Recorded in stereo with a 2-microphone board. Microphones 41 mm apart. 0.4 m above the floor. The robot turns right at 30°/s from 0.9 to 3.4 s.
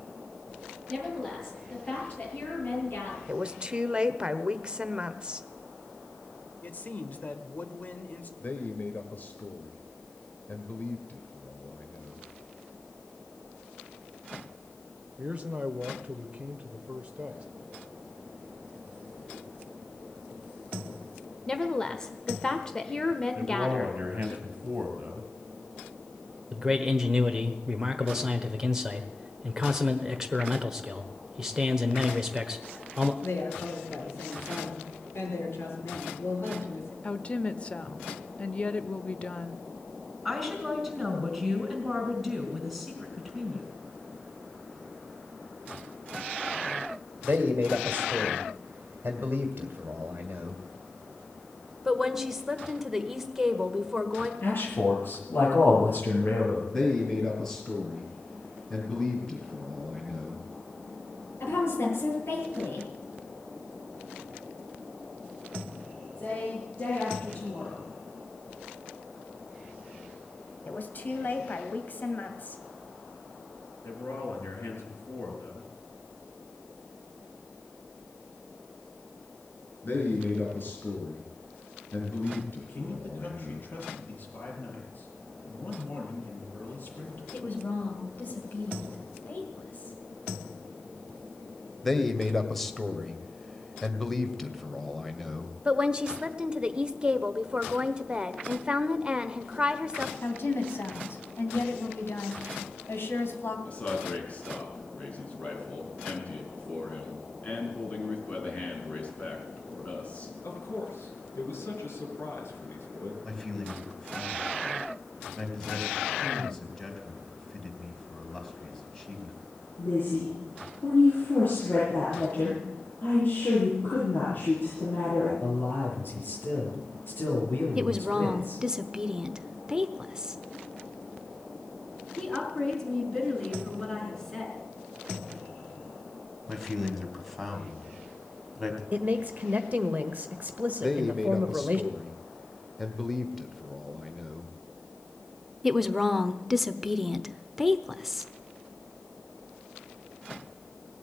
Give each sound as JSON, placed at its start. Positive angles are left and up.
{"t": 0.9, "sound": "a woman speaking", "azimuth_deg": -5, "distance_m": 8.5}
{"t": 3.3, "sound": "a woman speaking", "side_deg": -25, "distance_m": 1.0}
{"t": 6.6, "sound": "a man speaking", "side_deg": 40, "distance_m": 1.3}
{"t": 8.4, "sound": "a man speaking", "side_deg": 45, "distance_m": 1.3}
{"t": 15.2, "sound": "a man speaking", "side_deg": -30, "distance_m": 1.0}
{"t": 21.5, "sound": "a woman speaking", "side_deg": 15, "distance_m": 1.0}
{"t": 23.4, "sound": "a man speaking", "side_deg": -40, "distance_m": 2.5}
{"t": 26.5, "sound": "a man speaking", "side_deg": -15, "distance_m": 1.1}
{"t": 33.2, "sound": "a woman speaking", "side_deg": 75, "distance_m": 5.5}
{"t": 37.0, "sound": "a woman speaking", "side_deg": 30, "distance_m": 0.8}
{"t": 40.2, "sound": "a woman speaking", "side_deg": 0, "distance_m": 5.0}
{"t": 47.2, "sound": "a man speaking", "side_deg": -45, "distance_m": 2.0}
{"t": 51.9, "sound": "a woman speaking", "side_deg": -10, "distance_m": 1.6}
{"t": 54.4, "sound": "a man speaking", "side_deg": 55, "distance_m": 7.5}
{"t": 56.7, "sound": "a man speaking", "side_deg": 20, "distance_m": 4.5}
{"t": 61.4, "sound": "a woman speaking", "side_deg": 75, "distance_m": 9.0}
{"t": 66.2, "sound": "a woman speaking", "side_deg": 50, "distance_m": 6.5}
{"t": 70.7, "sound": "a woman speaking", "side_deg": 45, "distance_m": 2.5}
{"t": 73.8, "sound": "a man speaking", "side_deg": 75, "distance_m": 5.5}
{"t": 79.8, "sound": "a man speaking", "side_deg": 55, "distance_m": 4.5}
{"t": 82.6, "sound": "a man speaking", "side_deg": 50, "distance_m": 7.5}
{"t": 87.3, "sound": "a woman speaking", "side_deg": 50, "distance_m": 2.5}
{"t": 91.8, "sound": "a man speaking", "side_deg": 5, "distance_m": 1.8}
{"t": 95.7, "sound": "a woman speaking", "side_deg": -20, "distance_m": 1.0}
{"t": 100.2, "sound": "a woman speaking", "side_deg": 65, "distance_m": 3.0}
{"t": 103.7, "sound": "a man speaking", "side_deg": 35, "distance_m": 6.0}
{"t": 110.4, "sound": "a man speaking", "side_deg": 80, "distance_m": 5.5}
{"t": 113.2, "sound": "a man speaking", "side_deg": 15, "distance_m": 3.0}
{"t": 119.8, "sound": "a woman speaking", "side_deg": 50, "distance_m": 7.5}
{"t": 125.4, "sound": "a man speaking", "side_deg": 55, "distance_m": 7.0}
{"t": 127.8, "sound": "a woman speaking", "side_deg": -20, "distance_m": 0.9}
{"t": 132.2, "sound": "a woman speaking", "side_deg": 15, "distance_m": 5.0}
{"t": 136.5, "sound": "a man speaking", "side_deg": 5, "distance_m": 3.0}
{"t": 138.9, "sound": "a man speaking", "side_deg": -40, "distance_m": 1.2}
{"t": 140.8, "sound": "a man speaking", "side_deg": 0, "distance_m": 1.2}
{"t": 145.6, "sound": "a woman speaking", "side_deg": -5, "distance_m": 0.9}